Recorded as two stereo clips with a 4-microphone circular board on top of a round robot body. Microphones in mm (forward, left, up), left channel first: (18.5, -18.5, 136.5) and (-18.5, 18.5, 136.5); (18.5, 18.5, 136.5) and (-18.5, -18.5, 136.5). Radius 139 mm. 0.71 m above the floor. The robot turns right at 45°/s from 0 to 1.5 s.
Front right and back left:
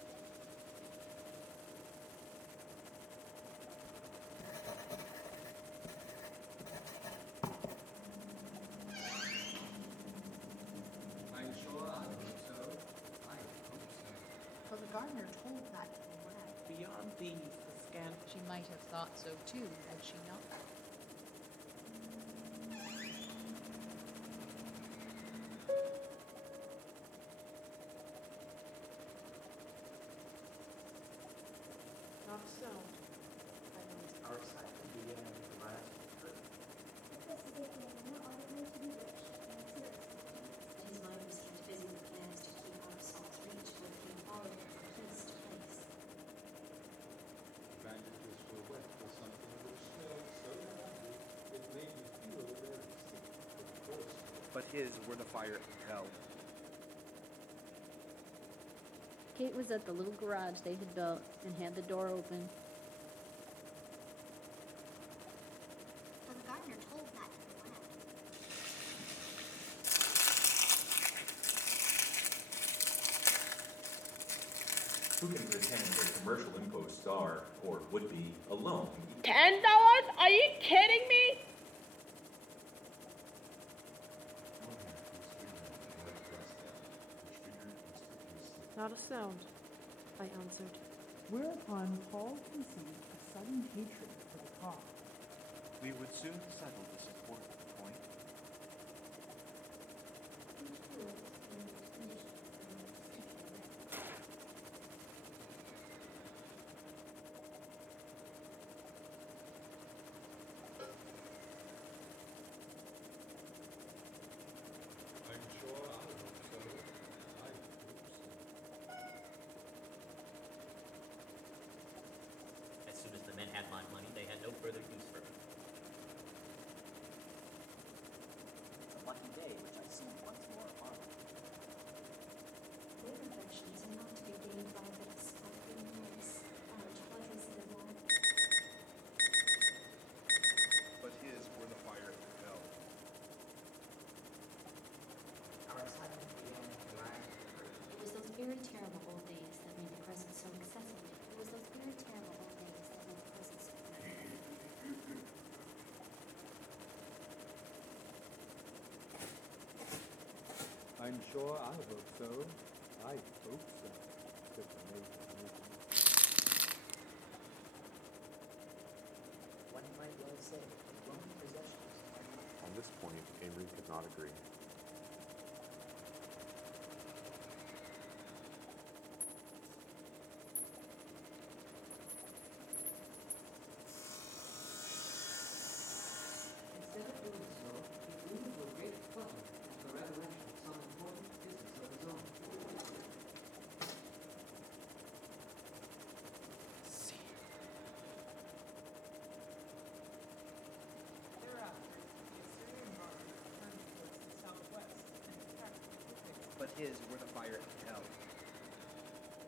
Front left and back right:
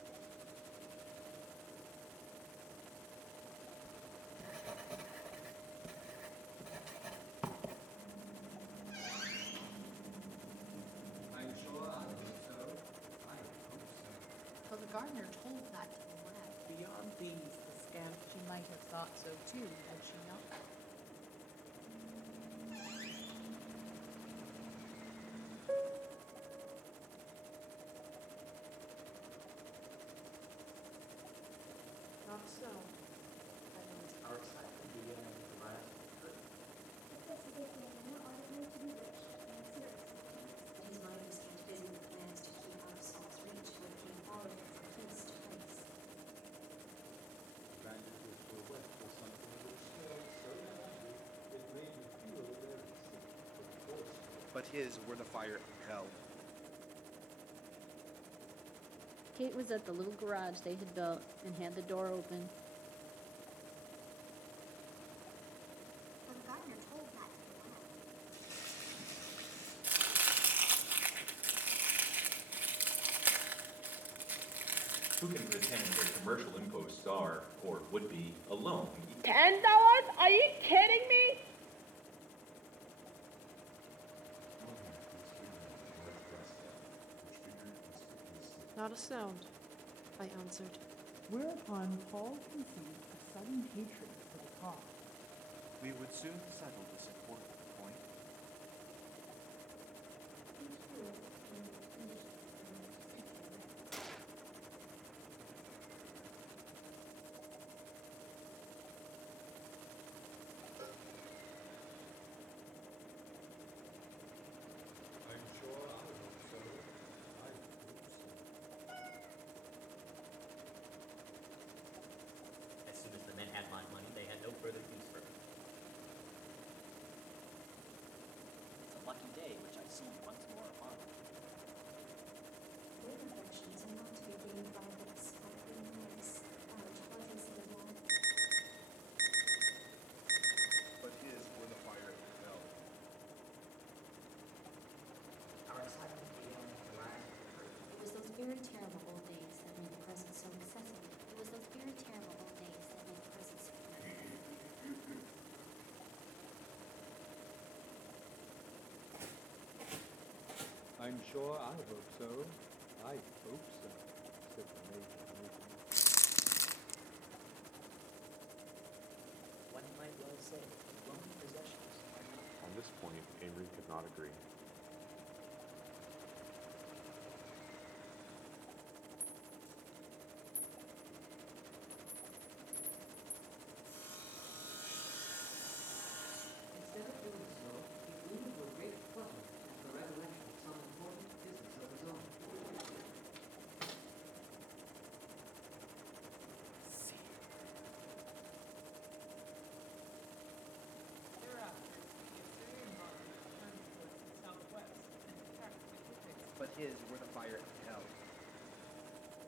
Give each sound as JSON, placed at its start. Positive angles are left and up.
{"t": 3.9, "sound": "writing", "azimuth_deg": -55, "distance_m": 1.1}
{"t": 8.0, "sound": "a squeak", "azimuth_deg": 35, "distance_m": 6.0}
{"t": 11.3, "sound": "a man speaking", "azimuth_deg": 55, "distance_m": 9.0}
{"t": 14.7, "sound": "a woman speaking", "azimuth_deg": -35, "distance_m": 2.5}
{"t": 16.7, "sound": "a woman speaking", "azimuth_deg": 25, "distance_m": 1.9}
{"t": 18.3, "sound": "a woman speaking", "azimuth_deg": 25, "distance_m": 0.7}
{"t": 20.5, "sound": "a microwave", "azimuth_deg": -30, "distance_m": 4.5}
{"t": 21.9, "sound": "a squeak", "azimuth_deg": 15, "distance_m": 2.5}
{"t": 25.7, "sound": "a piano", "azimuth_deg": 160, "distance_m": 0.6}
{"t": 32.2, "sound": "a woman speaking", "azimuth_deg": 20, "distance_m": 2.5}
{"t": 34.2, "sound": "a man speaking", "azimuth_deg": 30, "distance_m": 8.5}
{"t": 37.1, "sound": "a woman speaking", "azimuth_deg": 15, "distance_m": 6.5}
{"t": 40.8, "sound": "a woman speaking", "azimuth_deg": 25, "distance_m": 8.0}
{"t": 47.7, "sound": "a man speaking", "azimuth_deg": 45, "distance_m": 3.0}
{"t": 54.5, "sound": "a man speaking", "azimuth_deg": 150, "distance_m": 0.5}
{"t": 59.4, "sound": "a woman speaking", "azimuth_deg": 175, "distance_m": 0.6}
{"t": 66.3, "sound": "a woman speaking", "azimuth_deg": -125, "distance_m": 1.8}
{"t": 68.3, "sound": "crumpling", "azimuth_deg": 60, "distance_m": 9.5}
{"t": 69.8, "sound": "chopping", "azimuth_deg": -75, "distance_m": 1.2}
{"t": 75.2, "sound": "a man speaking", "azimuth_deg": -20, "distance_m": 3.5}
{"t": 79.2, "sound": "a shout", "azimuth_deg": -140, "distance_m": 0.7}
{"t": 84.6, "sound": "a man speaking", "azimuth_deg": 60, "distance_m": 9.5}
{"t": 88.8, "sound": "a woman speaking", "azimuth_deg": 150, "distance_m": 0.7}
{"t": 91.3, "sound": "a woman speaking", "azimuth_deg": -5, "distance_m": 1.0}
{"t": 95.8, "sound": "a man speaking", "azimuth_deg": -95, "distance_m": 1.2}
{"t": 100.6, "sound": "a woman speaking", "azimuth_deg": 40, "distance_m": 8.0}
{"t": 103.9, "sound": "a gunshot", "azimuth_deg": 130, "distance_m": 0.6}
{"t": 110.8, "sound": "a cowbell", "azimuth_deg": -160, "distance_m": 0.8}
{"t": 115.2, "sound": "a man speaking", "azimuth_deg": 75, "distance_m": 4.5}
{"t": 118.9, "sound": "a cat meowing", "azimuth_deg": 105, "distance_m": 0.8}
{"t": 122.9, "sound": "a man speaking", "azimuth_deg": 55, "distance_m": 3.0}
{"t": 128.8, "sound": "a man speaking", "azimuth_deg": -45, "distance_m": 2.0}
{"t": 133.0, "sound": "a woman speaking", "azimuth_deg": 30, "distance_m": 3.0}
{"t": 138.1, "sound": "an alarm", "azimuth_deg": -100, "distance_m": 0.9}
{"t": 141.0, "sound": "a man speaking", "azimuth_deg": 30, "distance_m": 1.2}
{"t": 145.7, "sound": "a man speaking", "azimuth_deg": 5, "distance_m": 6.5}
{"t": 147.9, "sound": "a woman speaking", "azimuth_deg": 30, "distance_m": 2.0}
{"t": 151.3, "sound": "a woman speaking", "azimuth_deg": -40, "distance_m": 1.7}
{"t": 153.8, "sound": "laughter", "azimuth_deg": 50, "distance_m": 7.0}
{"t": 159.1, "sound": "footsteps", "azimuth_deg": -100, "distance_m": 0.9}
{"t": 161.0, "sound": "a man speaking", "azimuth_deg": -20, "distance_m": 0.7}
{"t": 165.9, "sound": "a crack", "azimuth_deg": 70, "distance_m": 0.6}
{"t": 169.7, "sound": "a man speaking", "azimuth_deg": -45, "distance_m": 3.0}
{"t": 172.6, "sound": "a man speaking", "azimuth_deg": 170, "distance_m": 0.5}
{"t": 179.2, "sound": "a rattle", "azimuth_deg": 0, "distance_m": 2.0}
{"t": 183.8, "sound": "sawing", "azimuth_deg": -5, "distance_m": 2.0}
{"t": 186.7, "sound": "a man speaking", "azimuth_deg": 35, "distance_m": 6.0}
{"t": 192.4, "sound": "a drawer", "azimuth_deg": -30, "distance_m": 1.3}
{"t": 196.8, "sound": "whispering", "azimuth_deg": -150, "distance_m": 0.9}
{"t": 201.4, "sound": "a woman speaking", "azimuth_deg": -10, "distance_m": 3.5}
{"t": 206.6, "sound": "a man speaking", "azimuth_deg": 15, "distance_m": 1.2}